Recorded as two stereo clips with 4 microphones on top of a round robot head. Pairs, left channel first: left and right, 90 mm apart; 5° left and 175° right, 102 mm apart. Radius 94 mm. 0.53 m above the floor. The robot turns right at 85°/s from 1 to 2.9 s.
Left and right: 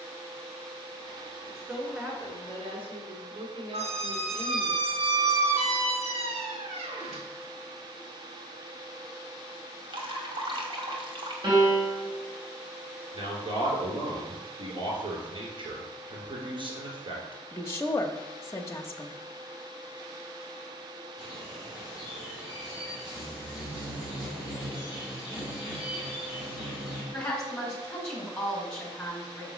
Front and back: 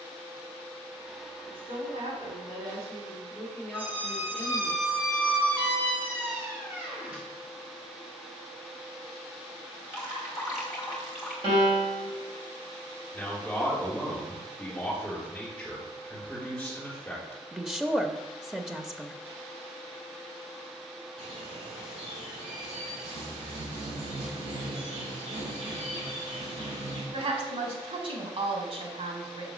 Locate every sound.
1.4 s a woman speaking: 150° left, 3 m; by 4.7 s 90° right, 3 m
3.7 s a squeak: 95° right, 1.0 m
9.9 s dripping: 90° right, 2 m
11.4 s a piano: 130° right, 3 m
13.1 s a man speaking: 80° right, 3 m
17.5 s a woman speaking: 110° left, 0.7 m
21.2 s a bird: 175° right, 3 m
27.1 s a woman speaking: 170° left, 2.5 m